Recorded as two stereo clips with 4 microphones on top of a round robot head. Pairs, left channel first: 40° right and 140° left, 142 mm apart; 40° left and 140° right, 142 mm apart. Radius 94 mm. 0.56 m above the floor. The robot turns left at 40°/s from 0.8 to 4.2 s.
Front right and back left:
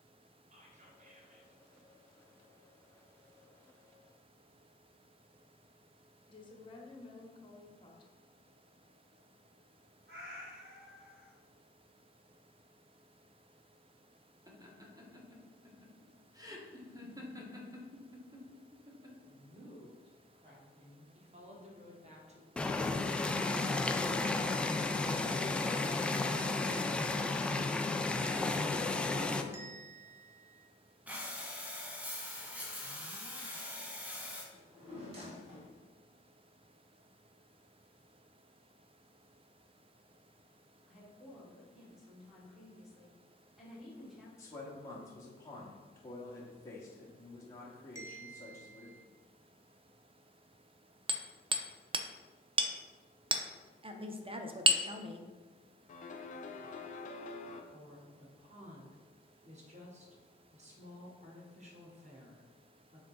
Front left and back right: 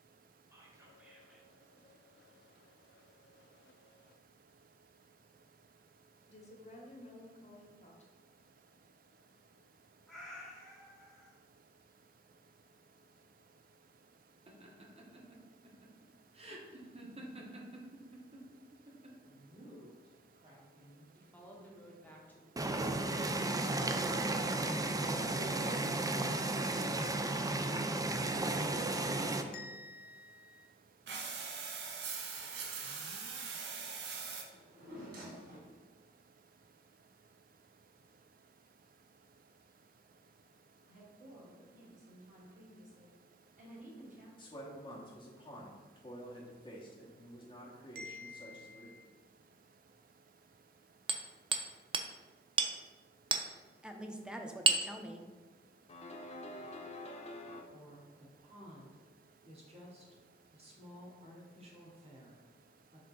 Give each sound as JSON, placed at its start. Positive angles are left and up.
{"t": 0.5, "sound": "whispering", "azimuth_deg": 155, "distance_m": 1.6}
{"t": 6.3, "sound": "a woman speaking", "azimuth_deg": 10, "distance_m": 1.3}
{"t": 10.1, "sound": "a cat meowing", "azimuth_deg": 125, "distance_m": 1.7}
{"t": 14.5, "sound": "laughter", "azimuth_deg": -165, "distance_m": 1.5}
{"t": 19.2, "sound": "a woman speaking", "azimuth_deg": -175, "distance_m": 1.8}
{"t": 21.1, "sound": "a woman speaking", "azimuth_deg": 115, "distance_m": 1.5}
{"t": 22.6, "sound": "boiling", "azimuth_deg": -115, "distance_m": 0.5}
{"t": 29.5, "sound": "a bell", "azimuth_deg": 65, "distance_m": 0.6}
{"t": 31.1, "sound": "breathing", "azimuth_deg": -140, "distance_m": 0.6}
{"t": 34.5, "sound": "a drawer", "azimuth_deg": -170, "distance_m": 1.6}
{"t": 40.9, "sound": "a woman speaking", "azimuth_deg": -130, "distance_m": 1.9}
{"t": 44.4, "sound": "a man speaking", "azimuth_deg": 20, "distance_m": 1.2}
{"t": 48.0, "sound": "a bell", "azimuth_deg": -150, "distance_m": 0.8}
{"t": 51.1, "sound": "hammering", "azimuth_deg": 180, "distance_m": 0.6}
{"t": 53.8, "sound": "a woman speaking", "azimuth_deg": 140, "distance_m": 0.7}
{"t": 55.9, "sound": "a piano", "azimuth_deg": -5, "distance_m": 0.7}
{"t": 57.7, "sound": "a woman speaking", "azimuth_deg": 175, "distance_m": 1.6}